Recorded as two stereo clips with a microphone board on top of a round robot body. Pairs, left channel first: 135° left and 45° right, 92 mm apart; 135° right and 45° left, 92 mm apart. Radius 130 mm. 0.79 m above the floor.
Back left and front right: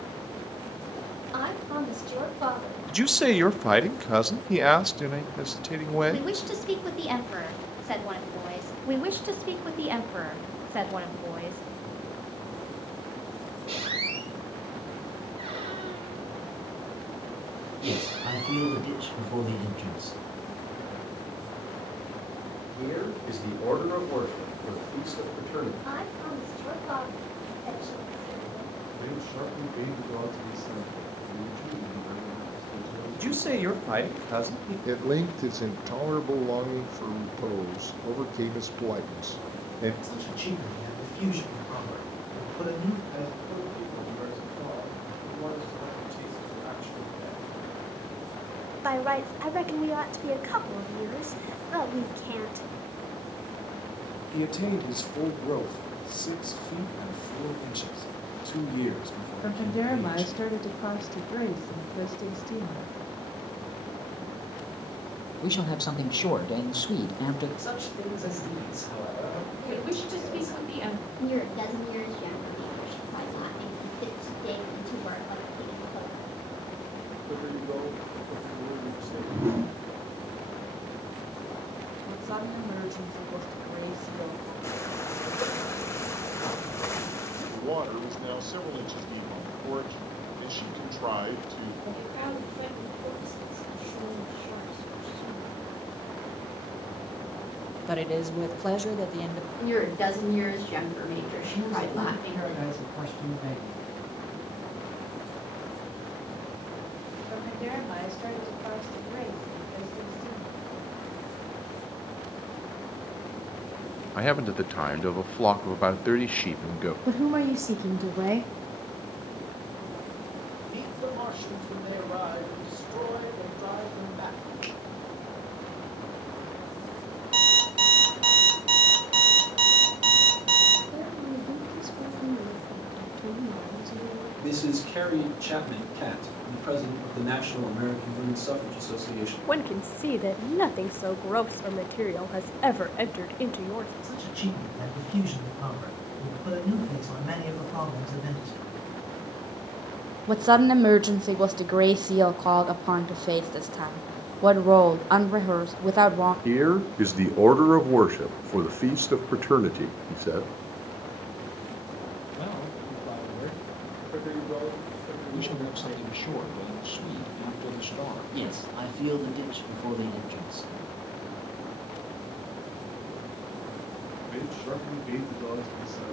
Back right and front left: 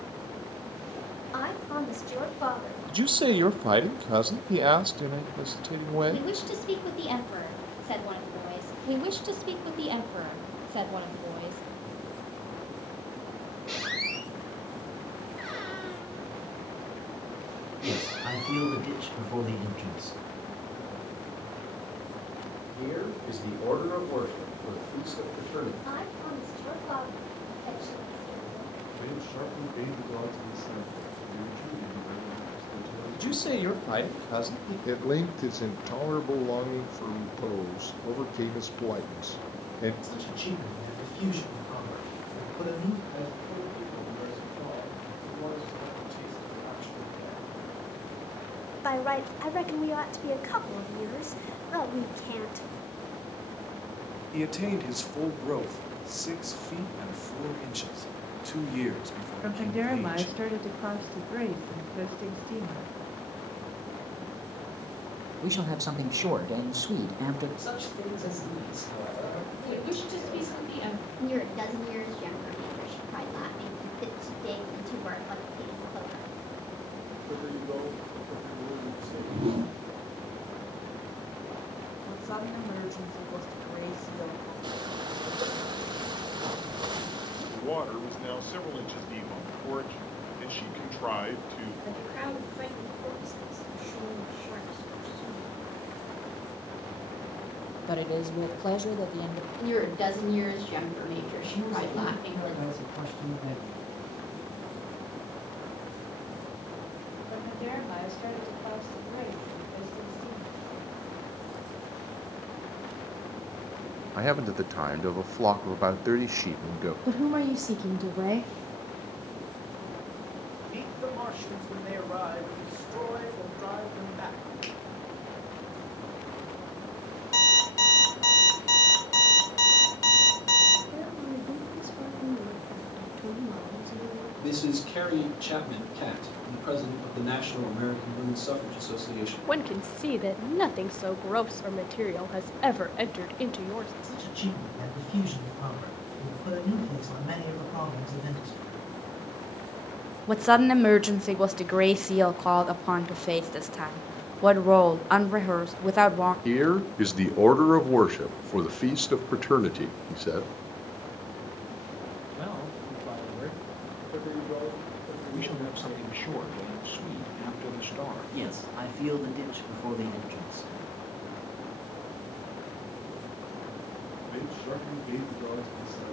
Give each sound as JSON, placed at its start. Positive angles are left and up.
{"t": 1.3, "sound": "a woman speaking", "azimuth_deg": -80, "distance_m": 2.5}
{"t": 2.9, "sound": "a man speaking", "azimuth_deg": 40, "distance_m": 0.6}
{"t": 6.1, "sound": "a woman speaking", "azimuth_deg": -135, "distance_m": 1.9}
{"t": 8.9, "sound": "a woman speaking", "azimuth_deg": 25, "distance_m": 1.1}
{"t": 13.7, "sound": "a squeak", "azimuth_deg": -50, "distance_m": 1.7}
{"t": 17.8, "sound": "a man speaking", "azimuth_deg": -35, "distance_m": 3.0}
{"t": 22.8, "sound": "a man speaking", "azimuth_deg": -175, "distance_m": 4.0}
{"t": 25.9, "sound": "a woman speaking", "azimuth_deg": -115, "distance_m": 2.5}
{"t": 28.9, "sound": "a man speaking", "azimuth_deg": -95, "distance_m": 3.0}
{"t": 33.1, "sound": "a man speaking", "azimuth_deg": -110, "distance_m": 1.2}
{"t": 34.9, "sound": "a man speaking", "azimuth_deg": -90, "distance_m": 0.7}
{"t": 40.0, "sound": "a man speaking", "azimuth_deg": -160, "distance_m": 4.5}
{"t": 43.1, "sound": "a man speaking", "azimuth_deg": -115, "distance_m": 5.0}
{"t": 48.8, "sound": "a woman speaking", "azimuth_deg": -95, "distance_m": 1.1}
{"t": 54.3, "sound": "a man speaking", "azimuth_deg": 135, "distance_m": 1.6}
{"t": 59.4, "sound": "a woman speaking", "azimuth_deg": 115, "distance_m": 1.1}
{"t": 65.4, "sound": "a man speaking", "azimuth_deg": 95, "distance_m": 1.0}
{"t": 67.6, "sound": "a man speaking", "azimuth_deg": -165, "distance_m": 4.0}
{"t": 69.7, "sound": "a woman speaking", "azimuth_deg": -125, "distance_m": 3.0}
{"t": 71.2, "sound": "a woman speaking", "azimuth_deg": 150, "distance_m": 1.5}
{"t": 77.2, "sound": "a man speaking", "azimuth_deg": -15, "distance_m": 1.5}
{"t": 79.0, "sound": "a whoosh", "azimuth_deg": 20, "distance_m": 0.6}
{"t": 82.1, "sound": "a woman speaking", "azimuth_deg": -90, "distance_m": 1.5}
{"t": 84.6, "sound": "breathing", "azimuth_deg": 75, "distance_m": 0.9}
{"t": 87.5, "sound": "a man speaking", "azimuth_deg": -65, "distance_m": 1.3}
{"t": 91.8, "sound": "a woman speaking", "azimuth_deg": -45, "distance_m": 4.5}
{"t": 97.9, "sound": "a woman speaking", "azimuth_deg": -135, "distance_m": 1.0}
{"t": 99.6, "sound": "a woman speaking", "azimuth_deg": -160, "distance_m": 3.0}
{"t": 101.5, "sound": "a man speaking", "azimuth_deg": -125, "distance_m": 5.5}
{"t": 107.3, "sound": "a woman speaking", "azimuth_deg": -125, "distance_m": 6.0}
{"t": 114.2, "sound": "a man speaking", "azimuth_deg": 65, "distance_m": 0.6}
{"t": 117.0, "sound": "a woman speaking", "azimuth_deg": 5, "distance_m": 0.8}
{"t": 120.7, "sound": "a man speaking", "azimuth_deg": -30, "distance_m": 2.5}
{"t": 124.6, "sound": "a finger snap", "azimuth_deg": -115, "distance_m": 2.5}
{"t": 127.3, "sound": "an alarm clock", "azimuth_deg": -80, "distance_m": 0.9}
{"t": 130.9, "sound": "a woman speaking", "azimuth_deg": -25, "distance_m": 1.7}
{"t": 134.4, "sound": "a man speaking", "azimuth_deg": -105, "distance_m": 4.5}
{"t": 139.5, "sound": "a woman speaking", "azimuth_deg": 165, "distance_m": 0.7}
{"t": 144.0, "sound": "a man speaking", "azimuth_deg": -125, "distance_m": 5.5}
{"t": 150.3, "sound": "a woman speaking", "azimuth_deg": -40, "distance_m": 0.8}
{"t": 156.4, "sound": "a man speaking", "azimuth_deg": -55, "distance_m": 0.8}
{"t": 162.3, "sound": "a man speaking", "azimuth_deg": 130, "distance_m": 1.1}
{"t": 164.0, "sound": "a man speaking", "azimuth_deg": -125, "distance_m": 1.8}
{"t": 165.3, "sound": "a man speaking", "azimuth_deg": 155, "distance_m": 1.1}
{"t": 168.3, "sound": "a man speaking", "azimuth_deg": -20, "distance_m": 1.5}
{"t": 174.2, "sound": "a man speaking", "azimuth_deg": -135, "distance_m": 3.5}